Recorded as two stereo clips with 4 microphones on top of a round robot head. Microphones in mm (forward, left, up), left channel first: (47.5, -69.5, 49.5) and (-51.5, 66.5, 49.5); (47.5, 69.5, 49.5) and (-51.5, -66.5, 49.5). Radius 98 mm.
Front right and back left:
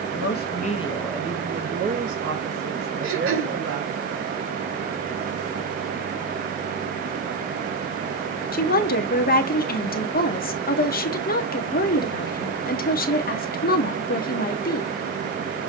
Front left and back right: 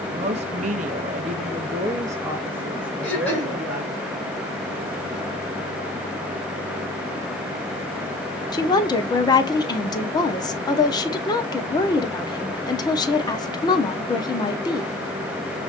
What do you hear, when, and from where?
0.1 s a woman speaking: 70° right, 0.7 m; by 4.0 s 145° left, 1.6 m
3.0 s throat clearing: 135° left, 4 m
8.5 s a woman speaking: 15° right, 0.8 m